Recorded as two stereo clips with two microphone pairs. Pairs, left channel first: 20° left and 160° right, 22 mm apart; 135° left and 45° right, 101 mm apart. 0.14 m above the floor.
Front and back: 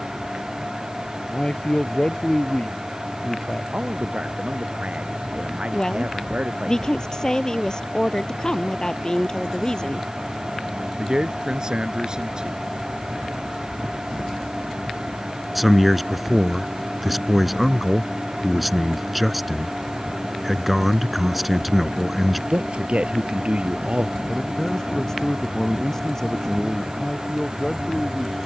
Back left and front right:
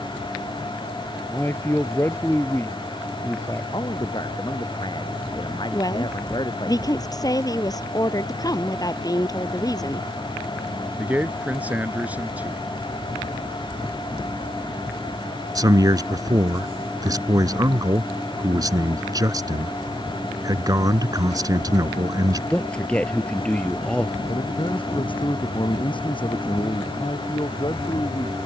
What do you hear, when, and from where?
1.3 s a man speaking: 70° left
3.7 s a man speaking: 175° left
5.7 s a woman speaking: 80° left
11.0 s a man speaking: 120° right
15.6 s a man speaking: 70° right
22.5 s a man speaking: 150° right
24.3 s a man speaking: 95° left
26.9 s a man speaking: 90° left